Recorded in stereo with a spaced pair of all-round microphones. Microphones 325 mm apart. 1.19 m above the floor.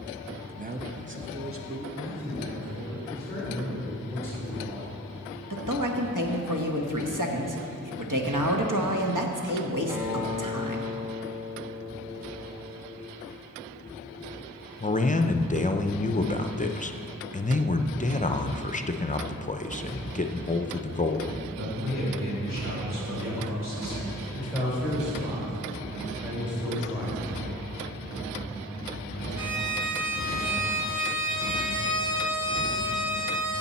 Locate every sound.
0.5 s a man speaking: 20° right (ahead or behind), 0.5 m; by 1.9 s 45° right (ahead or behind), 1.5 m
2.0 s a man speaking: 5° left (ahead or behind), 3.5 m
5.5 s a man speaking: 70° right (ahead or behind), 1.3 m
9.9 s a guitar: 10° right (ahead or behind), 2.5 m
14.8 s a man speaking: 25° left (ahead or behind), 0.5 m
21.6 s a man speaking: 80° right, 3.5 m
23.0 s a man speaking: 5° right (ahead or behind), 4.5 m
29.4 s a violin: 60° right (ahead or behind), 2.5 m